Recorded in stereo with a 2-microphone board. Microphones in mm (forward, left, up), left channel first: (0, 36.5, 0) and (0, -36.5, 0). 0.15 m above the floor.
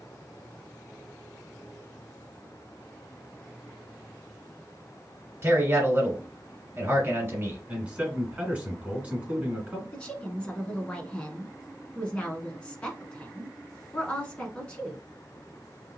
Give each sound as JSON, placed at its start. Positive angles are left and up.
{"t": 5.4, "sound": "a man speaking", "side_deg": -35, "distance_m": 1.8}
{"t": 7.7, "sound": "a man speaking", "side_deg": -20, "distance_m": 1.7}
{"t": 9.9, "sound": "a woman speaking", "side_deg": 15, "distance_m": 1.3}